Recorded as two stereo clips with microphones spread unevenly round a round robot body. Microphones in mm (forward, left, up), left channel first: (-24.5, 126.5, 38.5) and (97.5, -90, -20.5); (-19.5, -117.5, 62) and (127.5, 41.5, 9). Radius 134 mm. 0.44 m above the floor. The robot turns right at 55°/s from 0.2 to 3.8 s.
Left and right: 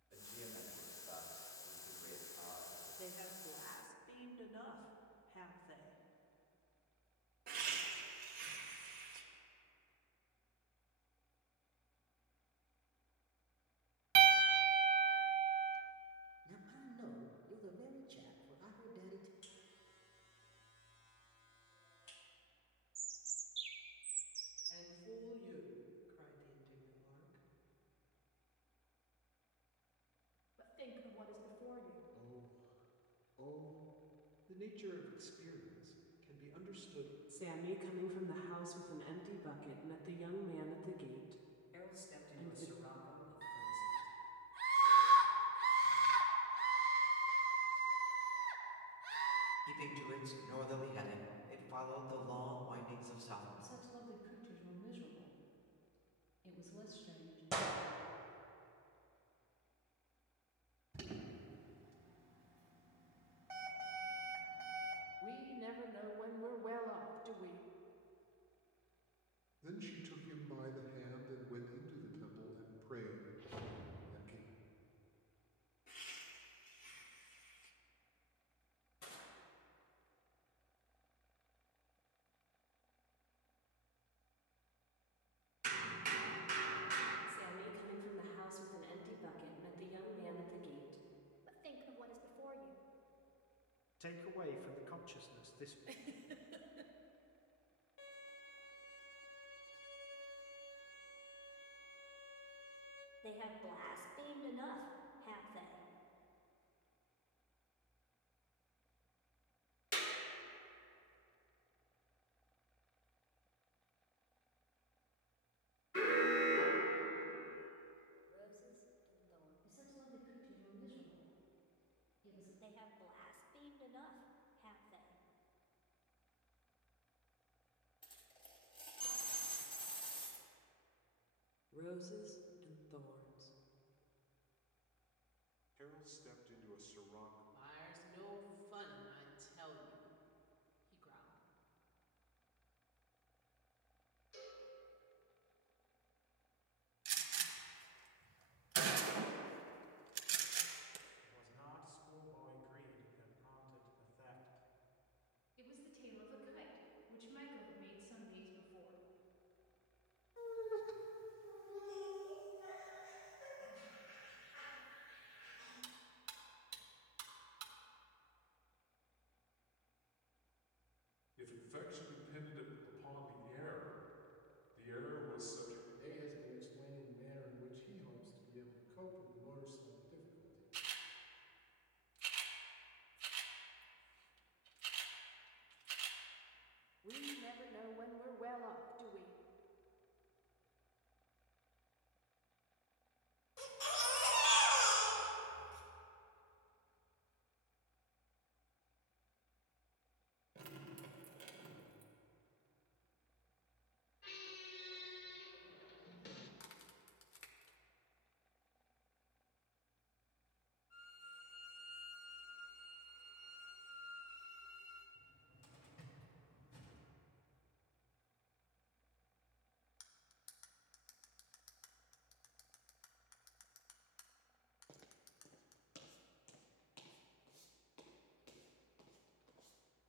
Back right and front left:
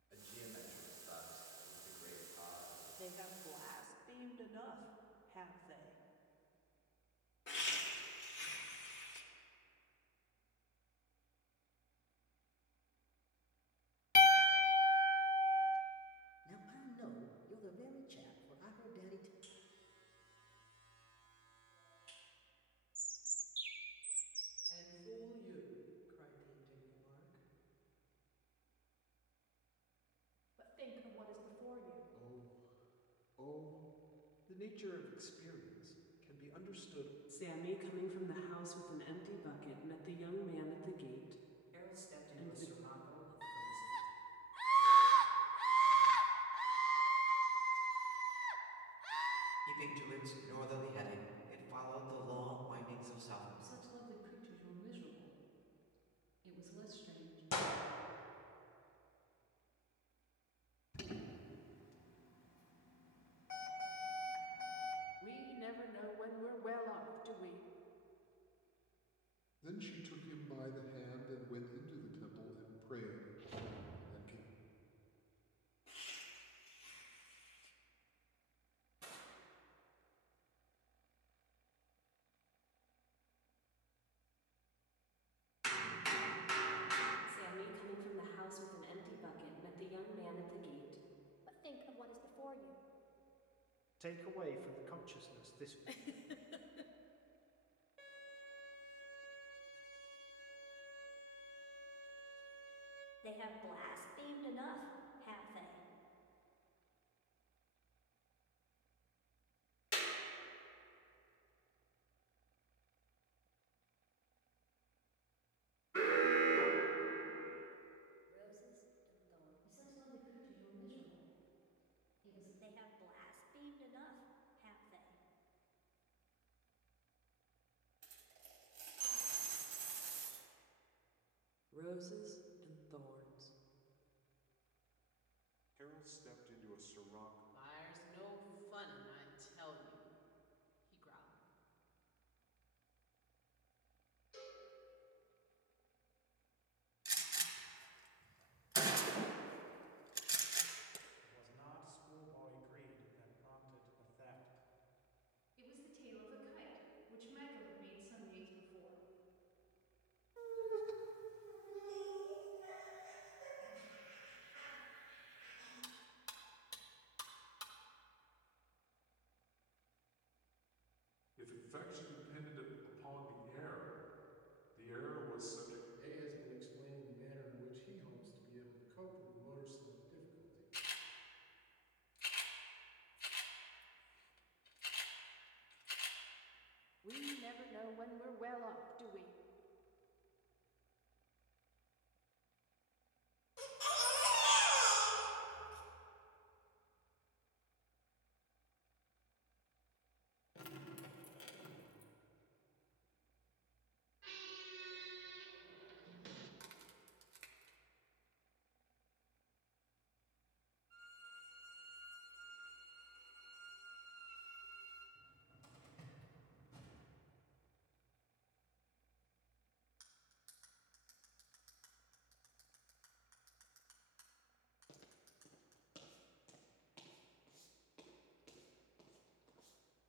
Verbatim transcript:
a geometric bust of the great Father. They have blasphemed enough, have they? Now I know you're the very chap for our daddy to... And fool you, cried the indignant Lark. But think of what is before you. Oh, oh, the nature of experience can be understood. Sammy, coming from the house with an empty bucket, met the young man at the gate. Harold stepped into a sirocco of frenzy. Keeping to its northerly heading, it followed the long windings of Southern. Such lovely creatures were miserable. It was less strange. We never know when we're well off, do we? Then she took him by the hand and went into the temple and prayed. And came. With an empty bucket, met the young man at the gate. But think of what is before you. Take away from the consciousness this way. They have blasphemed enough, have they? They have blasphemed enough, have they? Roses and thorns. Harold stepped into a sirocco. Fire's no fun, I tell you, he growled. It was the tale of a kite, which Michael had made some days before. If infection depended upon the air, the air was subject. A has been explaining the manner in which he hopes to be able to cope with the motorcycle difficulty. We never know when we're well off, do we?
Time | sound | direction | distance
0.1 | a man speaking | 20° right | 3 m
3.0 | a woman speaking | 50° left | 1.2 m
7.5 | laughter | 95° right | 1.3 m
14.2 | a piano | 80° right | 0.8 m
16.4 | a man speaking | 85° right | 1.2 m
19.4 | a buzzer | 115° left | 1.8 m
22.9 | a bird | 20° right | 0.5 m
24.7 | a woman speaking | 135° left | 3.5 m
30.6 | a woman speaking | 70° left | 1.4 m
32.1 | a man speaking | 155° left | 0.8 m
34.5 | a man speaking | 85° right | 1.2 m
37.3 | a woman speaking | 160° right | 0.8 m
41.7 | a man speaking | 85° left | 3.5 m
43.4 | a scream | 35° right | 1.3 m
49.7 | a man speaking | 90° left | 2 m
53.6 | a woman speaking | 50° left | 2 m
57.5 | a gunshot | 145° right | 1.0 m
60.9 | an alarm | 135° right | 1.4 m
65.2 | a woman speaking | 115° right | 1.1 m
69.6 | a man speaking | 65° right | 1.2 m
73.4 | a whoosh | 25° left | 1.4 m
75.9 | laughter | 170° left | 0.8 m
79.0 | crushing | 115° left | 2 m
85.6 | hammering | 30° right | 1.1 m
87.3 | a woman speaking | 165° left | 1.3 m
91.5 | a woman speaking | 55° right | 1.1 m
94.0 | a man speaking | 120° left | 0.9 m
95.9 | a giggle | 95° right | 0.6 m
98.0 | a violin | 125° left | 1.3 m
103.2 | a woman speaking | 155° right | 1.5 m
109.9 | a clap | 175° right | 1.9 m
115.9 | an alarm | 145° left | 2.5 m
118.3 | a woman speaking | 40° left | 2.0 m
119.6 | a woman speaking | 160° left | 3 m
122.6 | a woman speaking | 45° left | 1.3 m
128.0 | a dropped coin | 45° left | 1.3 m
131.7 | a woman speaking | 50° left | 0.9 m
135.8 | a man speaking | 10° left | 1.2 m
137.5 | a woman speaking | 160° right | 1.4 m
144.3 | a cowbell | 150° left | 3.5 m
147.1 | a gunshot | 30° right | 1.2 m
151.2 | a man speaking | 80° left | 2 m
155.6 | a woman speaking | 95° left | 2.5 m
160.4 | laughter | 80° left | 1.8 m
165.8 | cutlery clinking | 55° right | 1.2 m
171.4 | a man speaking | 140° left | 3 m
176.0 | a man speaking | 70° left | 3 m
180.7 | a camera shutter | 80° right | 0.9 m
187.0 | a woman speaking | 10° right | 0.8 m
193.6 | a baby crying | 175° left | 1.5 m
200.6 | dripping | 105° right | 1.0 m
204.2 | a squeak | 60° left | 0.7 m
206.6 | a crack | 75° left | 0.8 m
210.9 | a violin | 90° left | 1.7 m
215.2 | a cupboard door | 145° left | 2.5 m
220.0 | cutlery clinking | 120° left | 0.7 m
224.9 | footsteps | 150° right | 0.7 m